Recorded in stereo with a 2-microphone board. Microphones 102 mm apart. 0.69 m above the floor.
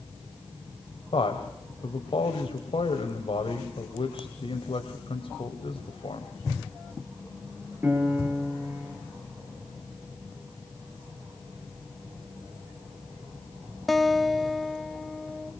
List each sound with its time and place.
1.1 s a man speaking: 60° left (ahead or behind), 2.5 m
7.8 s a piano: 20° right (ahead or behind), 7 m
13.9 s a guitar: centre (ahead or behind), 0.5 m